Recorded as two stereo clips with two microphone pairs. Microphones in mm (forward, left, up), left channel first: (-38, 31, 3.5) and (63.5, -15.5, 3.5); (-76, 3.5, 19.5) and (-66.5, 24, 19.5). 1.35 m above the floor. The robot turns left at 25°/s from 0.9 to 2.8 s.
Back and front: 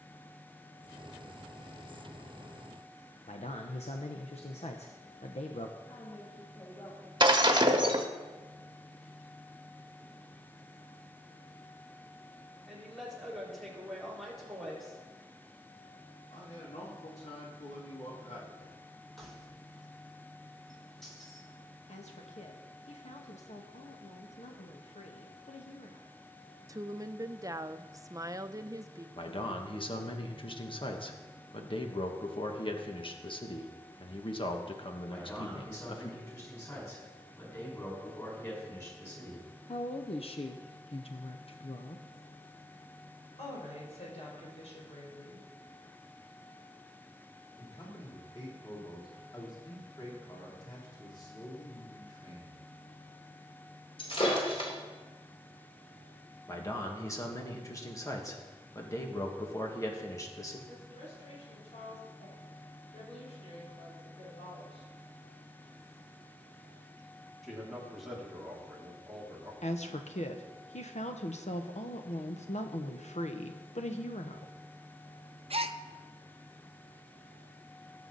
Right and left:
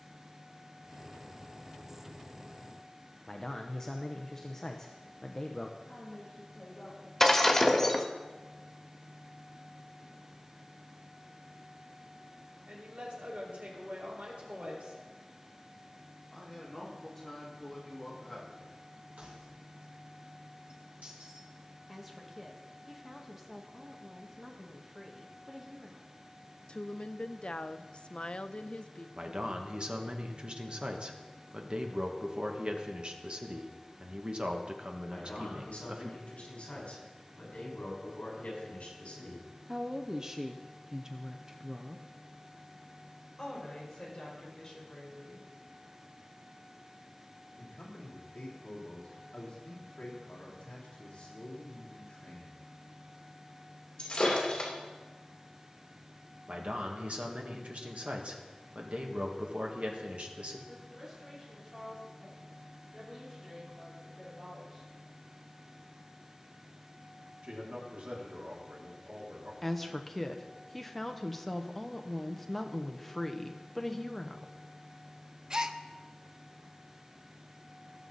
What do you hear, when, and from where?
3.3 s a man speaking: 175° left, 0.8 m
5.9 s a woman speaking: 160° right, 2.5 m
7.2 s breaking glass: 45° right, 1.1 m
12.7 s a man speaking: 65° left, 4.5 m
16.3 s a man speaking: 165° left, 2 m
19.2 s keys jangling: 65° left, 3.5 m
21.9 s a woman speaking: 140° left, 1.7 m
26.7 s a woman speaking: 80° right, 0.5 m
29.2 s a man speaking: 115° left, 1.2 m
35.1 s a man speaking: 145° right, 5.5 m
39.7 s a woman speaking: 130° left, 0.7 m
43.4 s a woman speaking: 175° left, 4.5 m
47.6 s a man speaking: 150° right, 3 m
54.0 s breaking glass: 170° right, 2.5 m
56.5 s a man speaking: 95° left, 1.8 m
60.7 s a woman speaking: 135° left, 3.5 m
67.4 s a man speaking: 65° left, 3.5 m
69.6 s a woman speaking: 160° left, 1.0 m
75.5 s a gasp: 5° left, 0.5 m